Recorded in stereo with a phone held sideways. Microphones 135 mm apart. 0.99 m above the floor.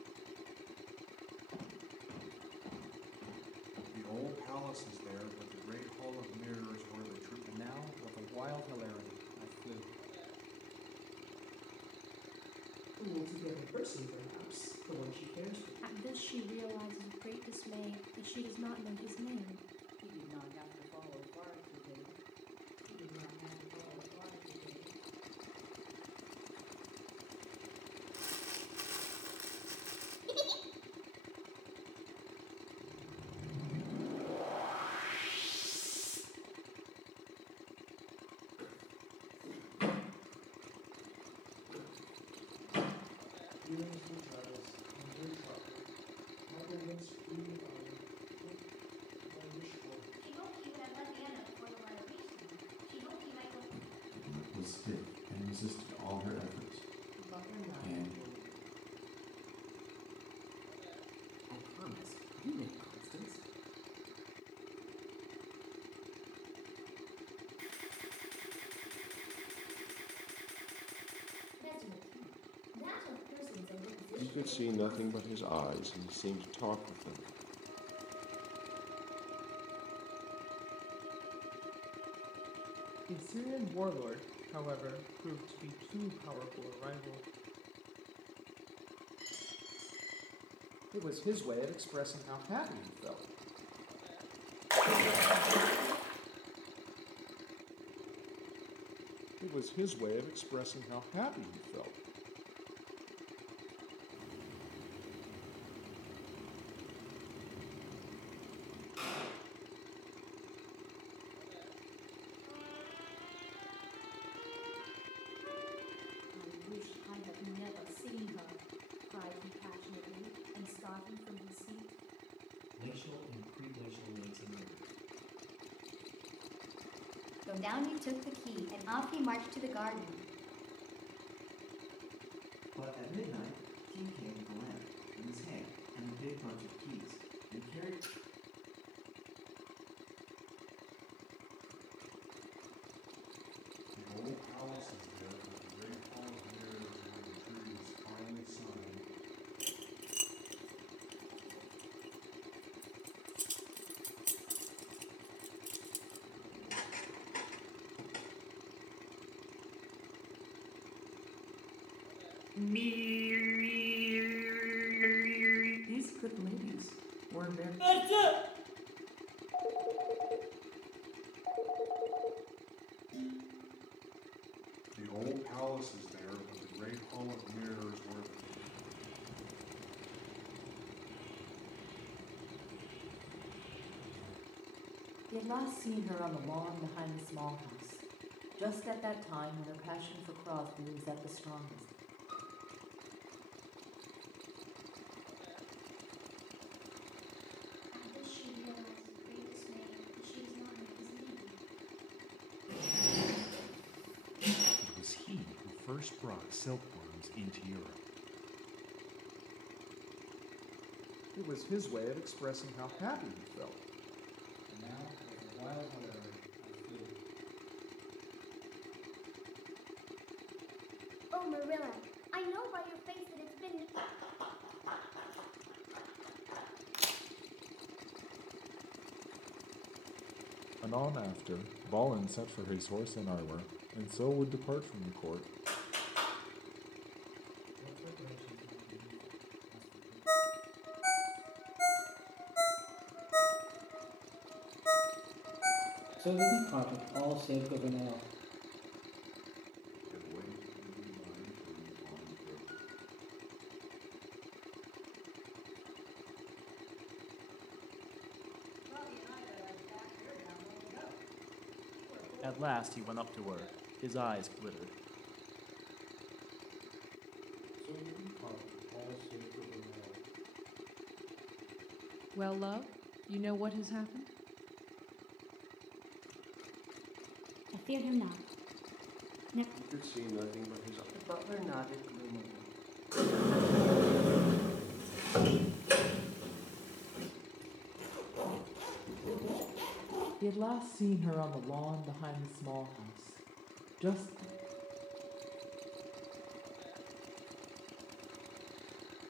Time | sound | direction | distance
1.5 | footsteps | 50° left (ahead or behind) | 7 m
3.9 | a man speaking | centre (ahead or behind) | 1.8 m
7.5 | a man speaking | 20° right (ahead or behind) | 1.2 m
13.0 | a woman speaking | 75° left (ahead or behind) | 3 m
15.8 | a woman speaking | 15° left (ahead or behind) | 1.1 m
20.0 | a woman speaking | 15° right (ahead or behind) | 1.7 m
22.9 | a woman speaking | 70° left (ahead or behind) | 3 m
28.1 | crumpling | 20° right (ahead or behind) | 0.6 m
30.3 | a giggle | 30° right (ahead or behind) | 0.8 m
32.8 | a whoosh | 60° left (ahead or behind) | 6.5 m
38.6 | a drawer | 50° left (ahead or behind) | 6.5 m
43.6 | a man speaking | 55° left (ahead or behind) | 5.5 m
50.2 | a woman speaking | 15° left (ahead or behind) | 5.5 m
53.7 | a man speaking | 50° left (ahead or behind) | 6 m
57.2 | a woman speaking | 40° right (ahead or behind) | 1.7 m
61.5 | a woman speaking | 20° right (ahead or behind) | 1.4 m
67.6 | a camera shutter | 5° left (ahead or behind) | 3.5 m
71.6 | a woman speaking | 80° left | 4 m
74.2 | a man speaking | 55° left (ahead or behind) | 0.7 m
77.6 | a flute | 75° left (ahead or behind) | 6 m
83.1 | a woman speaking | 5° right (ahead or behind) | 0.7 m
89.2 | a dropped coin | 10° left (ahead or behind) | 4 m
90.9 | a man speaking | 40° right (ahead or behind) | 1.1 m
94.7 | a splash | 20° right (ahead or behind) | 1.1 m
99.4 | a man speaking | 60° left (ahead or behind) | 0.6 m
104.1 | a hiss | 70° left (ahead or behind) | 6.5 m
109.0 | a gunshot | centre (ahead or behind) | 4 m
112.4 | a trumpet | 60° left (ahead or behind) | 3 m
116.3 | a woman speaking | 20° left (ahead or behind) | 1.8 m
122.8 | a man speaking | 65° right (ahead or behind) | 2.5 m
127.5 | a woman speaking | centre (ahead or behind) | 1.7 m
132.8 | a man speaking | 25° left (ahead or behind) | 7 m
138.0 | a splash | 30° right (ahead or behind) | 2.0 m
143.9 | a man speaking | 80° left | 5 m
149.6 | cutlery clinking | 75° right (ahead or behind) | 0.5 m
156.3 | dishes clattering | 85° left | 0.8 m
162.6 | singing | 5° left (ahead or behind) | 1.1 m
165.9 | a woman speaking | 15° left (ahead or behind) | 1.6 m
167.8 | a scream | 55° left (ahead or behind) | 1.0 m
169.5 | a phone ringing | 85° left | 1.0 m
173.1 | dishes clattering | 85° left | 3 m
175.0 | a man speaking | 10° left (ahead or behind) | 2.5 m
178.4 | a bird | 20° left (ahead or behind) | 6 m
185.3 | a woman speaking | 20° right (ahead or behind) | 1.8 m
192.3 | a piano | 50° left (ahead or behind) | 5.5 m
197.9 | a woman speaking | 75° left (ahead or behind) | 5.5 m
202.7 | dishes clattering | 70° left (ahead or behind) | 7.5 m
204.8 | a man speaking | 10° left (ahead or behind) | 0.6 m
211.4 | a man speaking | 25° left (ahead or behind) | 0.8 m
214.7 | a man speaking | 30° left (ahead or behind) | 6.5 m
221.3 | a woman speaking | 10° left (ahead or behind) | 1.4 m
223.9 | running footsteps | 70° left (ahead or behind) | 2.5 m
226.9 | a crack | 55° right (ahead or behind) | 0.8 m
230.8 | a man speaking | 40° left (ahead or behind) | 0.5 m
235.7 | a clap | 75° left (ahead or behind) | 4 m
237.8 | a man speaking | 60° right (ahead or behind) | 2.5 m
240.3 | a ringtone | 20° left (ahead or behind) | 0.7 m
246.2 | a man speaking | 55° right (ahead or behind) | 1.4 m
250.1 | a man speaking | 25° left (ahead or behind) | 3 m
252.7 | a piano | 70° left (ahead or behind) | 6.5 m
258.9 | a woman speaking | 5° left (ahead or behind) | 3.5 m
262.4 | a man speaking | 5° right (ahead or behind) | 0.5 m
267.8 | a man speaking | 35° left (ahead or behind) | 2.5 m
272.4 | a woman speaking | 10° right (ahead or behind) | 0.5 m
277.7 | a woman speaking | 60° right (ahead or behind) | 1.0 m
279.7 | a man speaking | 10° right (ahead or behind) | 1.9 m
281.1 | a woman speaking | 20° right (ahead or behind) | 1.6 m
283.1 | a sliding door | 15° right (ahead or behind) | 2.5 m
287.6 | a zipper | 55° left (ahead or behind) | 1.2 m
290.4 | a woman speaking | 5° left (ahead or behind) | 0.9 m
294.4 | a guitar | 50° left (ahead or behind) | 6 m